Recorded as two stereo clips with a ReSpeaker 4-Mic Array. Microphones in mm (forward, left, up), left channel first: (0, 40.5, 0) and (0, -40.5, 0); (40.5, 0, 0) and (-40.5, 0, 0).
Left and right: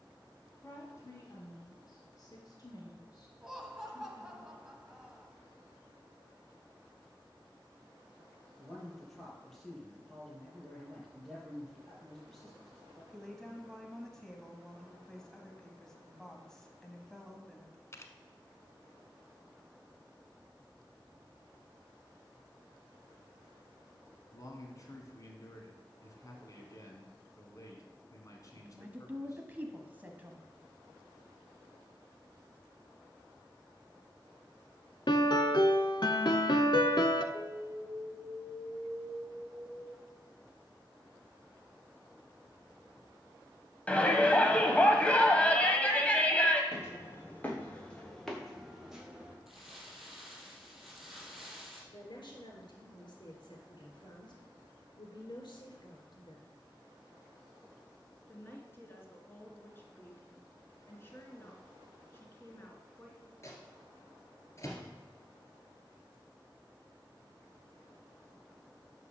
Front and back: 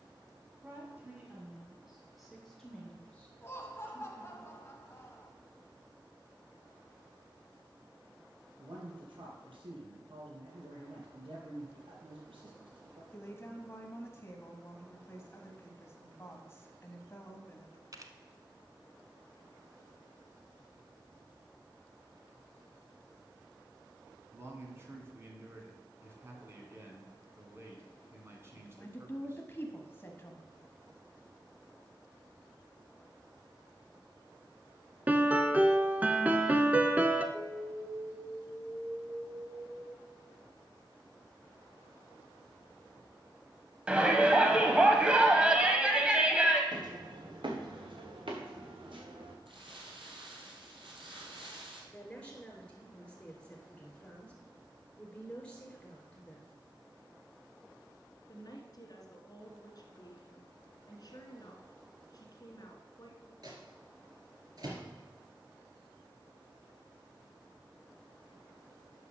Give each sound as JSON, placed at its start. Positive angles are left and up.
{"t": 0.6, "sound": "a woman speaking", "azimuth_deg": 130, "distance_m": 1.8}
{"t": 3.4, "sound": "laughter", "azimuth_deg": -15, "distance_m": 1.1}
{"t": 8.6, "sound": "a man speaking", "azimuth_deg": 180, "distance_m": 4.5}
{"t": 13.1, "sound": "a woman speaking", "azimuth_deg": 15, "distance_m": 1.6}
{"t": 17.9, "sound": "a camera shutter", "azimuth_deg": 145, "distance_m": 0.9}
{"t": 24.3, "sound": "a man speaking", "azimuth_deg": 130, "distance_m": 2.5}
{"t": 28.6, "sound": "a woman speaking", "azimuth_deg": -35, "distance_m": 1.1}
{"t": 35.1, "sound": "a piano", "azimuth_deg": 110, "distance_m": 0.7}
{"t": 37.3, "sound": "an alarm", "azimuth_deg": -135, "distance_m": 2.0}
{"t": 43.9, "sound": "a shout", "azimuth_deg": 130, "distance_m": 1.0}
{"t": 46.7, "sound": "footsteps", "azimuth_deg": 155, "distance_m": 3.5}
{"t": 49.5, "sound": "crumpling", "azimuth_deg": -175, "distance_m": 3.0}
{"t": 51.9, "sound": "a woman speaking", "azimuth_deg": 75, "distance_m": 3.5}
{"t": 58.3, "sound": "a woman speaking", "azimuth_deg": 30, "distance_m": 2.5}
{"t": 63.4, "sound": "a microwave", "azimuth_deg": 145, "distance_m": 2.5}